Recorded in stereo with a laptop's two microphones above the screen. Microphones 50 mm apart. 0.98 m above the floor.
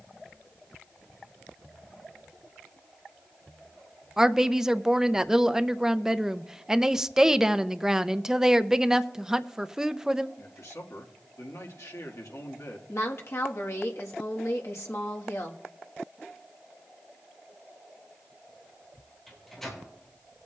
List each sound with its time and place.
4.2 s a woman speaking: 10° right (ahead or behind), 0.5 m
10.4 s a man speaking: 80° left, 1.6 m
12.9 s a woman speaking: 70° left (ahead or behind), 1.2 m
19.3 s a microwave: 5° left (ahead or behind), 3.5 m